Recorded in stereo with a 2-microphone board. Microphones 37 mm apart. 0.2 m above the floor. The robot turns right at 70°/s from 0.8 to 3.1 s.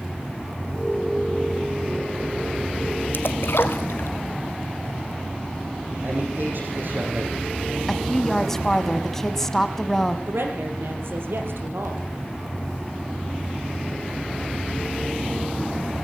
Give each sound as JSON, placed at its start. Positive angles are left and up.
{"t": 3.1, "sound": "a splash", "side_deg": 75, "distance_m": 1.1}
{"t": 6.0, "sound": "a man speaking", "side_deg": -60, "distance_m": 7.5}
{"t": 7.9, "sound": "a woman speaking", "side_deg": 10, "distance_m": 1.5}
{"t": 10.3, "sound": "a woman speaking", "side_deg": -80, "distance_m": 4.5}